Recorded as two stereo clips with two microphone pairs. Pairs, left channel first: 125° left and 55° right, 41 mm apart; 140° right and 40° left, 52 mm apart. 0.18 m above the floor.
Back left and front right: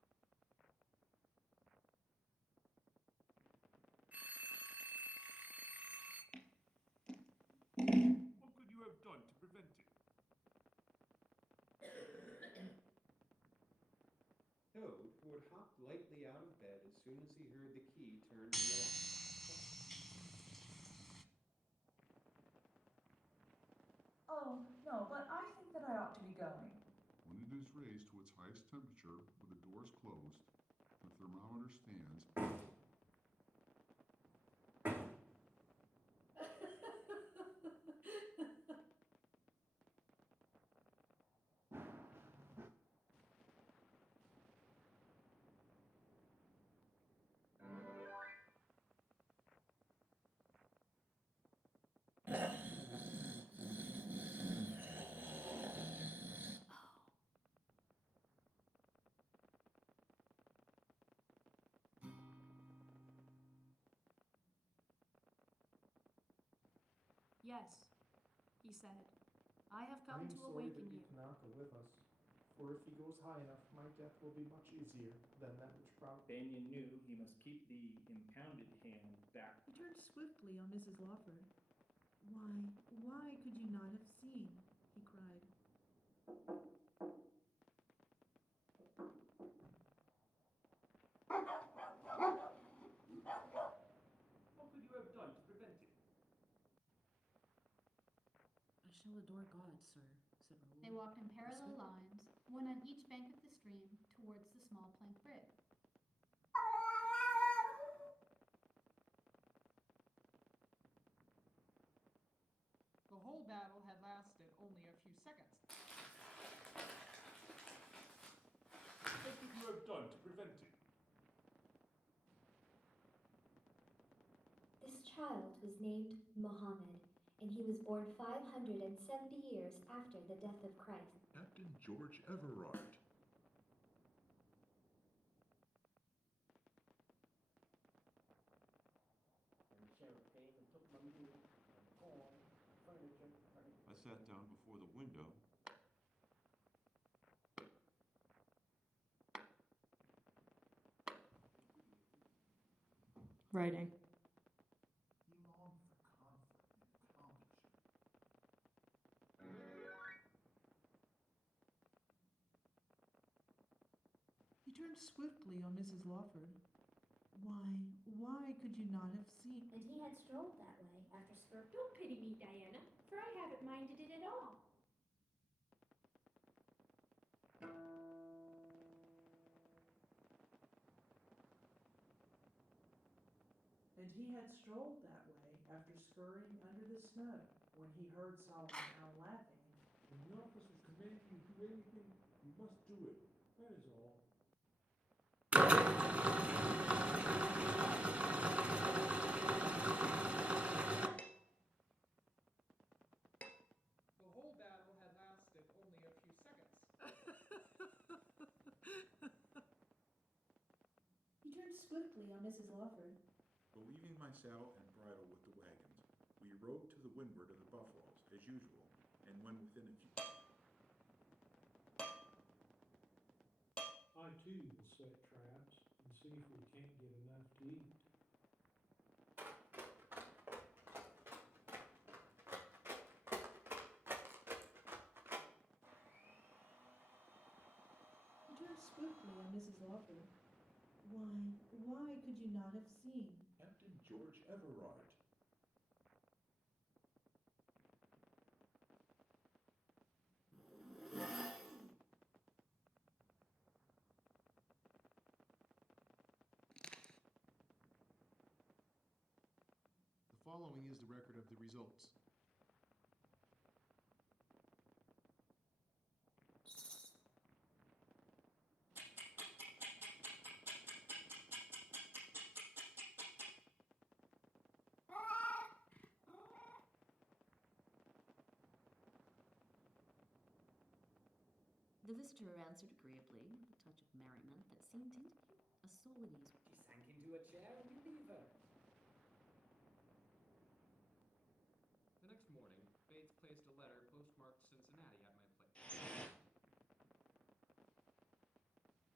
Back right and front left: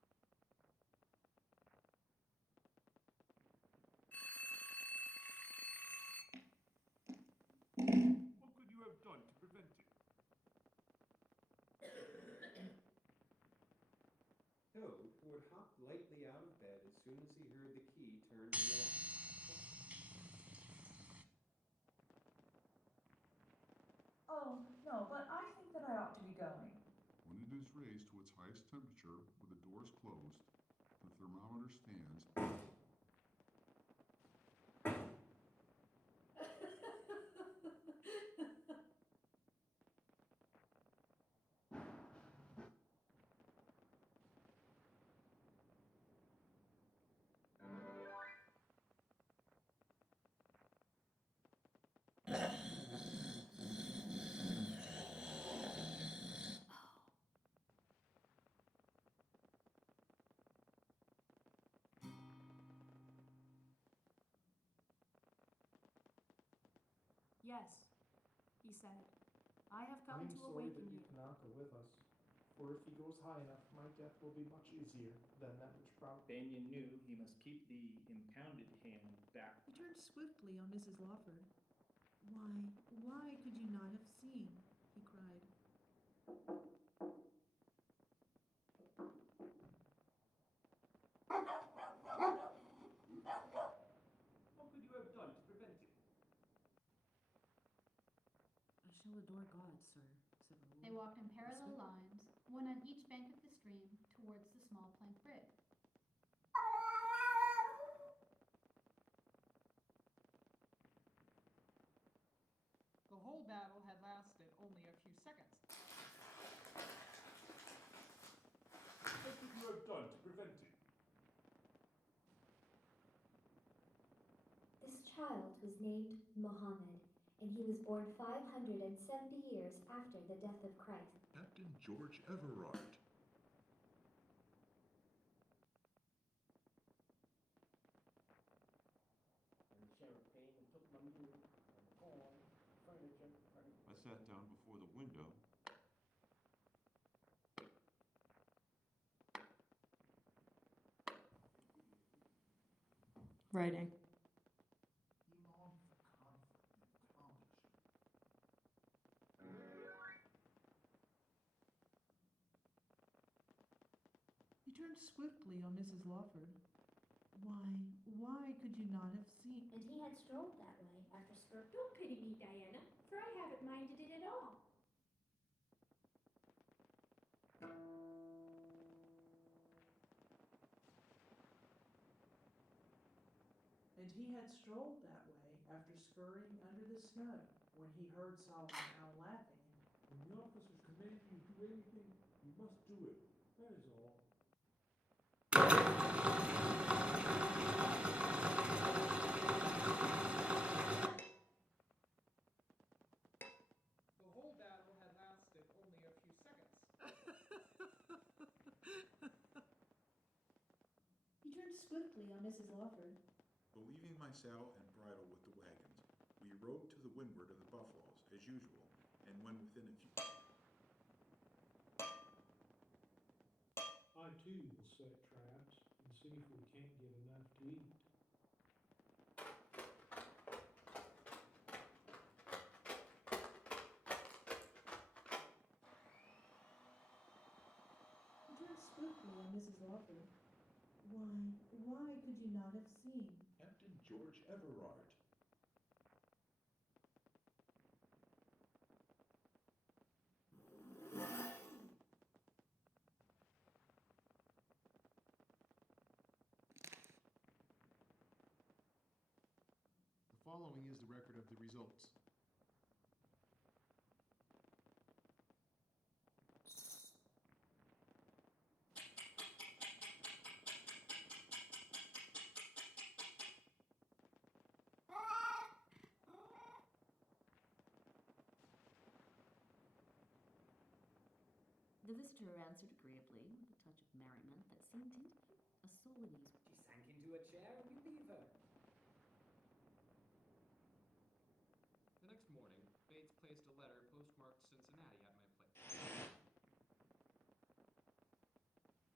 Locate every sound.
4.1 s a phone ringing: 90° right, 1.2 m
6.3 s scissors: 60° left, 1.3 m
8.4 s a man speaking: 50° left, 1.2 m
11.8 s a cough: 170° left, 2.5 m
14.7 s a man speaking: 165° right, 4 m
18.5 s a chime: 50° left, 0.9 m
24.3 s a woman speaking: 160° right, 6.5 m
27.2 s a man speaking: 20° right, 1.2 m
32.4 s a door slam: 90° right, 5.5 m
36.4 s a giggle: 90° right, 5.5 m
41.7 s running footsteps: 70° right, 1.4 m
47.6 s a piano: 80° right, 3.5 m
52.3 s snoring: 35° right, 1.2 m
56.7 s whispering: 175° left, 1.9 m
62.0 s a guitar: 45° right, 1.2 m
67.4 s a woman speaking: 130° right, 1.4 m
70.1 s a man speaking: 75° right, 5 m
76.3 s a man speaking: 140° left, 2.5 m
79.7 s a woman speaking: 125° left, 1.4 m
86.3 s knocking: 75° right, 6 m
89.6 s a whoosh: 20° right, 4.5 m
91.3 s a dog barking: 130° left, 0.6 m
94.6 s a man speaking: 95° right, 2 m
98.8 s a woman speaking: 140° right, 1.5 m
100.8 s a woman speaking: 15° left, 1.6 m
106.5 s a scream: 90° left, 2 m
113.1 s a woman speaking: straight ahead, 1.0 m
115.7 s crumpling: 155° right, 3.5 m
119.2 s a man speaking: 140° right, 4.5 m
124.8 s a woman speaking: 160° right, 6 m
131.3 s a man speaking: 120° left, 1.3 m
132.7 s a snare drum: 140° left, 0.5 m
139.7 s a man speaking: 105° right, 5.5 m
143.9 s a man speaking: 5° right, 1.1 m
145.7 s a clap: 20° right, 0.9 m
151.3 s writing: 40° right, 0.7 m
155.3 s a man speaking: 70° right, 6.5 m
159.4 s a piano: 55° left, 0.8 m
164.7 s a woman speaking: 65° left, 1.1 m
169.7 s a woman speaking: 75° right, 6.5 m
171.7 s a woman speaking: 100° right, 4.5 m
177.6 s a guitar: 115° right, 3 m
184.0 s a woman speaking: 45° right, 4.5 m
188.7 s a clap: 125° left, 1.2 m
190.1 s a man speaking: 170° right, 2.5 m
195.5 s a drill: 15° right, 1.2 m
201.2 s dishes clattering: 175° left, 2 m
204.2 s a woman speaking: 170° left, 3.5 m
207.0 s a giggle: 100° left, 0.6 m
211.4 s a woman speaking: 70° right, 5.5 m
213.8 s a man speaking: 55° right, 1.9 m
220.2 s dishes clattering: 170° right, 3.5 m
224.1 s a man speaking: 155° left, 4 m
229.4 s running footsteps: 80° right, 6.5 m; by 235.5 s 70° right, 2.5 m
235.8 s a blender: 70° right, 4 m
238.5 s a woman speaking: 150° right, 4.5 m
243.6 s a man speaking: 70° right, 3.5 m
250.5 s a zipper: 130° right, 2 m
256.7 s crushing: 60° left, 0.7 m
260.3 s a man speaking: 110° right, 1.0 m
266.6 s a rattle: 170° right, 5.5 m
268.9 s ticking: 75° right, 6.5 m
275.1 s a cat meowing: 110° left, 0.6 m
282.0 s a woman speaking: 140° right, 1.2 m
286.6 s a man speaking: 15° right, 4 m
292.2 s a man speaking: 140° left, 1.8 m
295.8 s dripping: straight behind, 2.0 m